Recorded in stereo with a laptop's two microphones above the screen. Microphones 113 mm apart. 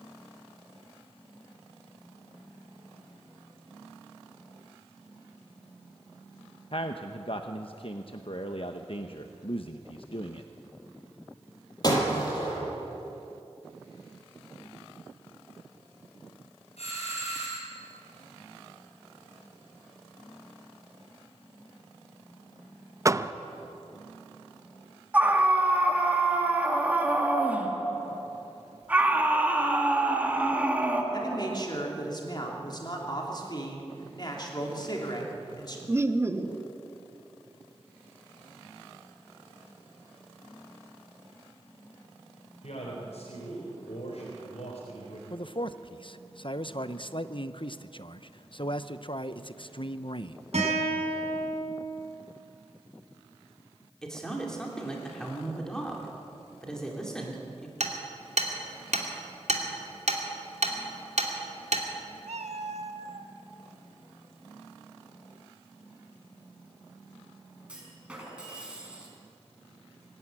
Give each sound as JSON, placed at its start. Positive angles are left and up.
{"t": 6.7, "sound": "a man speaking", "side_deg": 55, "distance_m": 0.9}
{"t": 11.8, "sound": "breaking glass", "side_deg": 35, "distance_m": 7.5}
{"t": 16.8, "sound": "a doorbell", "side_deg": 65, "distance_m": 8.5}
{"t": 23.1, "sound": "a door slam", "side_deg": -25, "distance_m": 0.6}
{"t": 25.1, "sound": "a scream", "side_deg": -15, "distance_m": 1.9}
{"t": 31.1, "sound": "a man speaking", "side_deg": 40, "distance_m": 3.0}
{"t": 35.9, "sound": "laughter", "side_deg": -20, "distance_m": 0.9}
{"t": 42.6, "sound": "a man speaking", "side_deg": 70, "distance_m": 3.5}
{"t": 45.3, "sound": "a man speaking", "side_deg": 50, "distance_m": 0.6}
{"t": 50.5, "sound": "a guitar", "side_deg": -70, "distance_m": 6.0}
{"t": 54.0, "sound": "a man speaking", "side_deg": 5, "distance_m": 2.5}
{"t": 57.8, "sound": "hammering", "side_deg": -85, "distance_m": 2.5}
{"t": 62.2, "sound": "a cat meowing", "side_deg": -65, "distance_m": 1.3}
{"t": 67.7, "sound": "a clunk", "side_deg": -10, "distance_m": 5.5}